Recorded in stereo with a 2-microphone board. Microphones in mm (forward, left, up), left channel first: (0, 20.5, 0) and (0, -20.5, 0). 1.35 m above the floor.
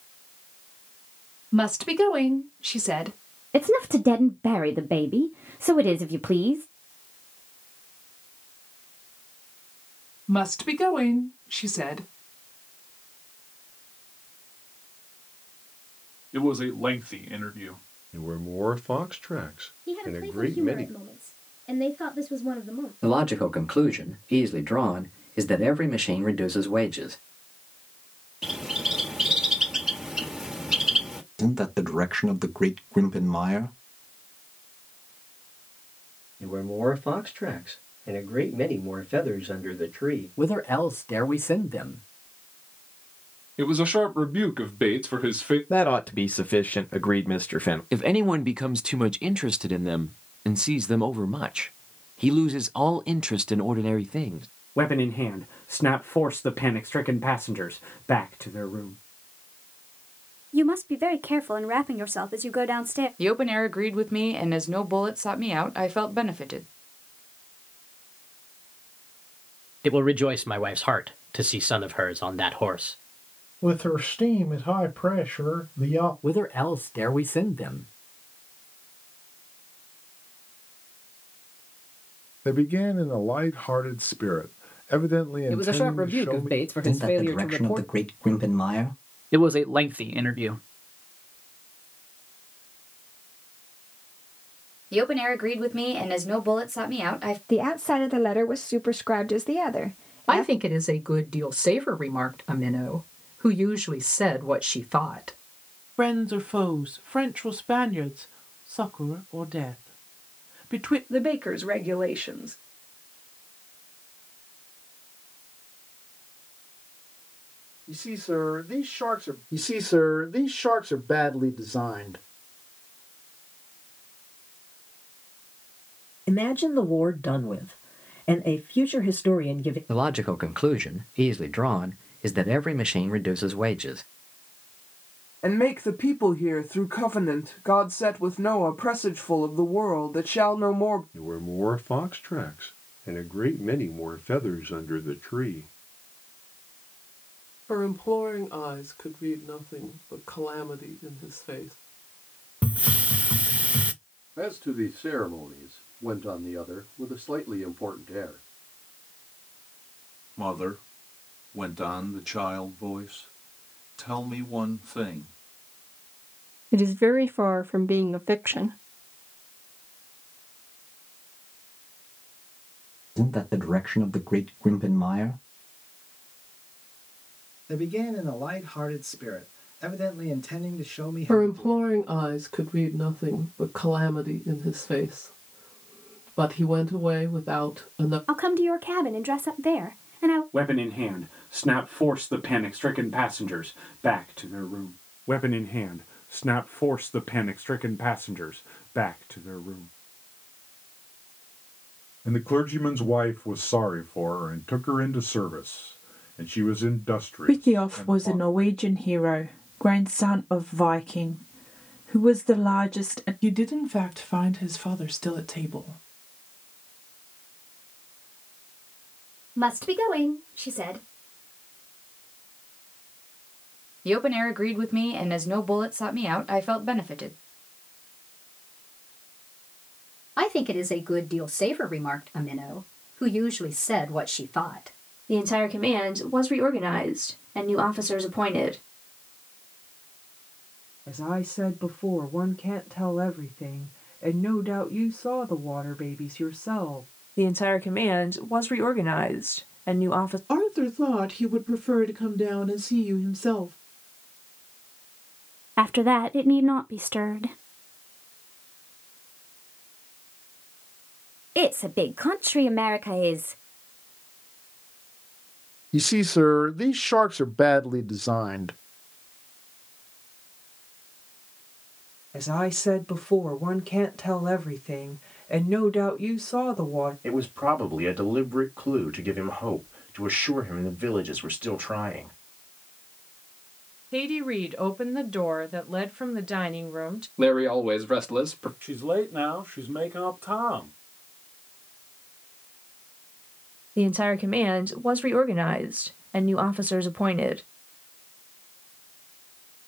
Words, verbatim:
Must be going, she said. It's enough to dead and bury the baby, so it is, if you please. Must be going, she said. It was a lengthy interview. There were more fox tracks. He had a playful humor at moments, and they thought this was one of the most. The logical conclusion, easily drawn, is that every machine reduces wages. Isn't that the direction of the great Grimpen Mire? There were more fox tracks, and a great many more feathers under the tree. Whither else dare we send them? It was a sharp rebuke of Bates for his fate. That ought to be sufficient, agreed Mister Fenn. If anyone becomes too much interested in them, and sees them overmuch, he loses all interest in ordinary things. Weapon in hand, Snap forced the panic-stricken passengers back to their room. You must be very careful in wrapping yourself as you go downstairs. The open air agreed with me, and as no bullet sought me out, I felt benefited. It will rejoice my wife's heart to see son of hers on that horse. With her steam at high pressure, the yacht... Whither else dare we send them? They began in a light-hearted spirit, evidently intending to show me... It was a sharp rebuke of Bates for his failure to report... Isn't that the direction of the great Grimpen Mire? It was a lengthy interview. The open air agreed with me, and as no bullet sought me out, I... The outside of the letter was superscribed as the other. I F think it is a good deal safer, remarked a minnow, who usually said what she thought. Friends or foes, French or Spaniards, succor or death. Between the baker's regulations. You see, sir, these sharks are You see, sir, these sharks are badly designed. Imagine the war done with, and a future historian giving... The logical conclusion, easily drawn, is that every machine reduces wages. And make the people here, through covenant, God set with Noah presageful of the world that shall no more... There were more fox tracks, and a great many more feathers under the tree. Her imploring eyes could read nothing but calamity in his face. As to the ceremonies, went on the other, with a slightly important air. Mother, went on the child voice, tell me one thing. It is very far from being a fiction. Isn't that the direction of the great Grimpen Mire? They began in a light-hearted spirit, evidently intending to show me... Her imploring eyes could read nothing but calamity in his face. But he went away without enough... I'll come to your cabin and dress up there, and I... Weapon in hand, Snap forced the panic-stricken passengers back to their room. Weapon in hand, Snap forced the panic-stricken passengers back to their room. And the clergyman's wife was sorry for her and took her into service, and she was industrious. Fridtjof was a Norwegian hero, grandson of Viking, who was the largest... You did in fact find his father still at table. Must be going, she said. The open air agreed with me, and as no bullet sought me out, I felt benefited. I think it is a good deal safer, remarked a minnow, who usually said what she thought. The entire command was reorganized, and new officers appointed. As I said before, one can't tell everything, and no doubt you saw the water babies yourself. The entire command was reorganized, and new officers... Arthur thought he would prefer to come down and see you himself. After that, it need not be stirred. It's a big country, America is. You see, sir, these sharks are badly designed. As I said before, one can't tell everything, and no doubt you saw the water. It was probably a deliberate clue to give him hope, to assure him the villages were still trying. Katie Reed opened the door that led from the dining room. To Larry, always restless. She's late now. She's making up Tom. The entire command was reorganized, and new officers appointed.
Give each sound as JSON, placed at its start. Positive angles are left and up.
{"t": 1.5, "sound": "a woman speaking", "side_deg": -15, "distance_m": 1.5}
{"t": 3.5, "sound": "a woman speaking", "side_deg": -60, "distance_m": 0.6}
{"t": 10.3, "sound": "a woman speaking", "side_deg": 15, "distance_m": 2.0}
{"t": 16.3, "sound": "a man speaking", "side_deg": -25, "distance_m": 2.5}
{"t": 18.1, "sound": "a man speaking", "side_deg": -20, "distance_m": 0.9}
{"t": 19.9, "sound": "a woman speaking", "side_deg": 0, "distance_m": 3.0}
{"t": 23.0, "sound": "a man speaking", "side_deg": -10, "distance_m": 2.0}
{"t": 28.4, "sound": "a bird", "side_deg": -10, "distance_m": 1.0}
{"t": 31.4, "sound": "a man speaking", "side_deg": -10, "distance_m": 1.1}
{"t": 36.4, "sound": "a man speaking", "side_deg": -30, "distance_m": 2.5}
{"t": 40.4, "sound": "a man speaking", "side_deg": 75, "distance_m": 1.1}
{"t": 43.6, "sound": "a man speaking", "side_deg": -30, "distance_m": 1.4}
{"t": 45.7, "sound": "a man speaking", "side_deg": 35, "distance_m": 0.5}
{"t": 47.9, "sound": "a man speaking", "side_deg": -25, "distance_m": 0.5}
{"t": 54.8, "sound": "a man speaking", "side_deg": 85, "distance_m": 0.9}
{"t": 60.5, "sound": "a woman speaking", "side_deg": -60, "distance_m": 0.6}
{"t": 63.2, "sound": "a woman speaking", "side_deg": -20, "distance_m": 0.8}
{"t": 69.8, "sound": "a man speaking", "side_deg": -30, "distance_m": 0.7}
{"t": 73.6, "sound": "a man speaking", "side_deg": 30, "distance_m": 1.5}
{"t": 76.2, "sound": "a man speaking", "side_deg": 50, "distance_m": 1.0}
{"t": 82.5, "sound": "a man speaking", "side_deg": 45, "distance_m": 0.7}
{"t": 85.5, "sound": "a man speaking", "side_deg": 55, "distance_m": 0.7}
{"t": 86.8, "sound": "a man speaking", "side_deg": 25, "distance_m": 1.6}
{"t": 89.3, "sound": "a man speaking", "side_deg": -40, "distance_m": 0.6}
{"t": 94.9, "sound": "a woman speaking", "side_deg": -5, "distance_m": 3.0}
{"t": 97.5, "sound": "a woman speaking", "side_deg": 10, "distance_m": 0.5}
{"t": 100.3, "sound": "a woman speaking", "side_deg": -25, "distance_m": 0.8}
{"t": 106.0, "sound": "a woman speaking", "side_deg": -30, "distance_m": 1.1}
{"t": 111.1, "sound": "a woman speaking", "side_deg": -25, "distance_m": 1.7}
{"t": 117.9, "sound": "a man speaking", "side_deg": -25, "distance_m": 2.5}
{"t": 119.5, "sound": "a man speaking", "side_deg": -10, "distance_m": 1.0}
{"t": 126.3, "sound": "a man speaking", "side_deg": 60, "distance_m": 1.1}
{"t": 129.9, "sound": "a man speaking", "side_deg": -20, "distance_m": 0.8}
{"t": 135.4, "sound": "a woman speaking", "side_deg": 75, "distance_m": 1.0}
{"t": 141.1, "sound": "a man speaking", "side_deg": 55, "distance_m": 1.0}
{"t": 147.7, "sound": "a woman speaking", "side_deg": 80, "distance_m": 1.4}
{"t": 152.6, "sound": "a hiss", "side_deg": -30, "distance_m": 0.6}
{"t": 154.4, "sound": "a man speaking", "side_deg": -45, "distance_m": 2.5}
{"t": 160.4, "sound": "a man speaking", "side_deg": -5, "distance_m": 1.9}
{"t": 166.7, "sound": "a woman speaking", "side_deg": -65, "distance_m": 0.6}
{"t": 173.2, "sound": "a man speaking", "side_deg": 0, "distance_m": 1.0}
{"t": 177.7, "sound": "a man speaking", "side_deg": 0, "distance_m": 2.5}
{"t": 181.3, "sound": "a woman speaking", "side_deg": -20, "distance_m": 1.7}
{"t": 188.3, "sound": "a woman speaking", "side_deg": -60, "distance_m": 0.6}
{"t": 190.5, "sound": "a man speaking", "side_deg": -25, "distance_m": 2.0}
{"t": 195.3, "sound": "a man speaking", "side_deg": 60, "distance_m": 0.7}
{"t": 202.2, "sound": "a man speaking", "side_deg": 65, "distance_m": 1.0}
{"t": 207.5, "sound": "a woman speaking", "side_deg": 15, "distance_m": 0.7}
{"t": 213.4, "sound": "a woman speaking", "side_deg": 5, "distance_m": 1.5}
{"t": 219.6, "sound": "a woman speaking", "side_deg": -55, "distance_m": 1.5}
{"t": 224.1, "sound": "a woman speaking", "side_deg": -25, "distance_m": 1.6}
{"t": 230.4, "sound": "a woman speaking", "side_deg": 10, "distance_m": 1.6}
{"t": 235.3, "sound": "a woman speaking", "side_deg": -25, "distance_m": 2.5}
{"t": 241.1, "sound": "a woman speaking", "side_deg": 20, "distance_m": 1.2}
{"t": 247.4, "sound": "a woman speaking", "side_deg": 65, "distance_m": 0.9}
{"t": 250.5, "sound": "a woman speaking", "side_deg": -15, "distance_m": 2.0}
{"t": 255.8, "sound": "a woman speaking", "side_deg": -55, "distance_m": 0.7}
{"t": 261.6, "sound": "a woman speaking", "side_deg": -60, "distance_m": 0.6}
{"t": 265.9, "sound": "a man speaking", "side_deg": 5, "distance_m": 0.5}
{"t": 272.3, "sound": "a woman speaking", "side_deg": 10, "distance_m": 1.9}
{"t": 277.2, "sound": "a man speaking", "side_deg": -40, "distance_m": 2.5}
{"t": 284.1, "sound": "a woman speaking", "side_deg": -20, "distance_m": 1.1}
{"t": 287.4, "sound": "a man speaking", "side_deg": -15, "distance_m": 1.8}
{"t": 288.8, "sound": "a man speaking", "side_deg": -55, "distance_m": 1.6}
{"t": 294.0, "sound": "a woman speaking", "side_deg": -40, "distance_m": 0.8}